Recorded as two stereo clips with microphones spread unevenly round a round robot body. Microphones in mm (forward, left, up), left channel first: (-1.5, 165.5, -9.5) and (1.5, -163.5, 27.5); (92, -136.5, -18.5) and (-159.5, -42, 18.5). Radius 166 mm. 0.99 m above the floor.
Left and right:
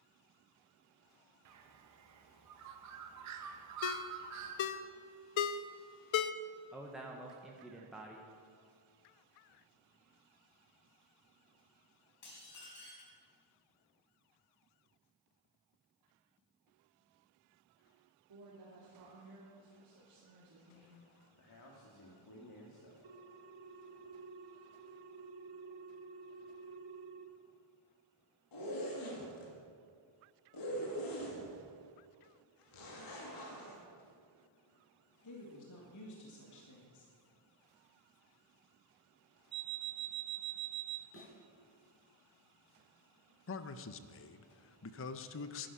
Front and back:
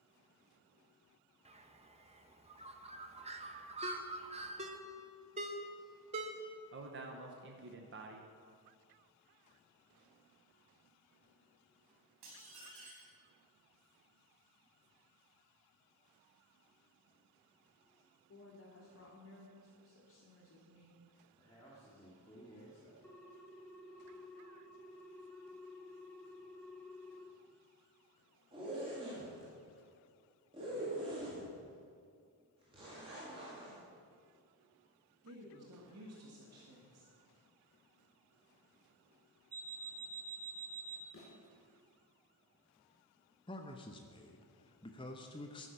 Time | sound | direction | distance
1.4 | a bird | 130° right | 1.0 m
3.8 | a ringtone | 90° left | 0.5 m
6.7 | a man speaking | 175° left | 0.9 m
12.2 | dishes clattering | 125° left | 5 m
18.3 | a woman speaking | 55° right | 2.5 m
21.4 | a man speaking | 60° left | 1.6 m
23.0 | a ringtone | 110° right | 1.7 m
28.5 | a zipper | 80° left | 2 m
35.2 | a woman speaking | 115° left | 1.8 m
39.5 | an alarm clock | 165° right | 1.4 m
41.1 | a thud | 35° left | 4.5 m
43.5 | a man speaking | 45° left | 0.6 m